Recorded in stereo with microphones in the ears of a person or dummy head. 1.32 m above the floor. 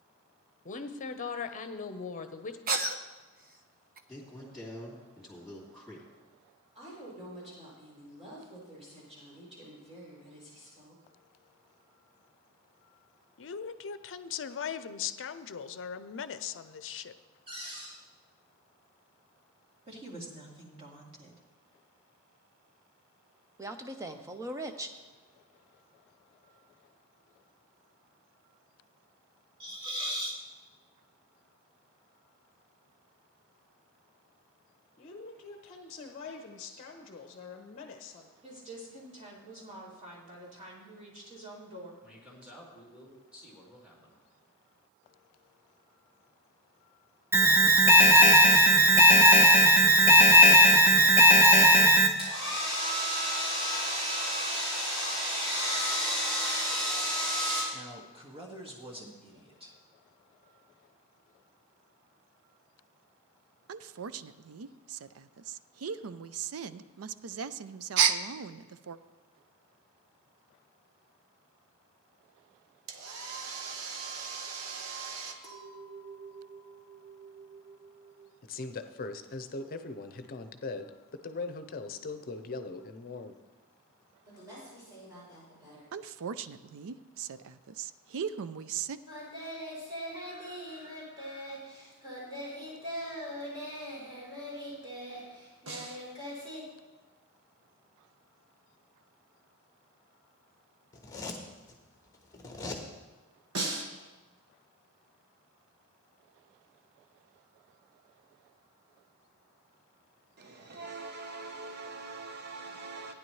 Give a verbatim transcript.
One fair daughter and no more. The witch... Nick went down into a little creek. I don't know much about being in love with her, said Johnny, turning very red as he spoke. You and your ten surviving scoundrels are a menace on this ship. But he was nothing daunted. We ought to be thankful we're rich. You and your ten surviving scoundrels are a menace on... His discontent was modified by the time he reached his own door. When he comes out, we will see what will happen. Now, Carruthers was an idiot. Unfortunately, said Athos, he whom we send must possess in himself alone the for... It seemed at first as though everyone had gone to bed, but the Red Hotel still glowed yellow and warm. But the less we say about that, the better. Unfortunately, said Athos, he whom we sent...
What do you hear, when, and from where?
0.7 s a woman speaking: 45° left (ahead or behind), 0.8 m
2.7 s a cough: 45° right (ahead or behind), 0.9 m
4.1 s a man speaking: centre (ahead or behind), 2 m
6.8 s a woman speaking: 35° right (ahead or behind), 4 m
13.4 s a woman speaking: 65° left (ahead or behind), 0.6 m
17.5 s a cupboard door: 30° right (ahead or behind), 5.5 m
19.9 s a woman speaking: 30° right (ahead or behind), 2 m
23.6 s a woman speaking: 15° right (ahead or behind), 0.8 m
29.6 s a hiss: 20° right (ahead or behind), 0.7 m
35.0 s a woman speaking: 40° left (ahead or behind), 0.8 m
38.4 s a woman speaking: 40° right (ahead or behind), 3.5 m
42.0 s a man speaking: 5° right (ahead or behind), 3 m
47.3 s an alarm: 15° right (ahead or behind), 0.9 m
52.2 s a hair dryer: 30° right (ahead or behind), 4.5 m
57.7 s a man speaking: 30° right (ahead or behind), 1.7 m
63.7 s a woman speaking: 70° right (ahead or behind), 0.5 m
68.0 s a gasp: 65° right (ahead or behind), 0.6 m
72.9 s a hair dryer: 80° right, 1.1 m
75.4 s a clink: 30° right (ahead or behind), 2 m
78.4 s a man speaking: 45° left (ahead or behind), 0.7 m
84.2 s a woman speaking: 20° right (ahead or behind), 6.5 m
85.9 s a woman speaking: 70° right (ahead or behind), 0.5 m
89.1 s singing: 25° right (ahead or behind), 4 m
95.7 s a snare drum: 80° right, 1.8 m
100.9 s a zipper: 20° left (ahead or behind), 1.1 m
103.5 s a snare drum: 80° right, 2 m
110.4 s a bell: 55° right (ahead or behind), 0.9 m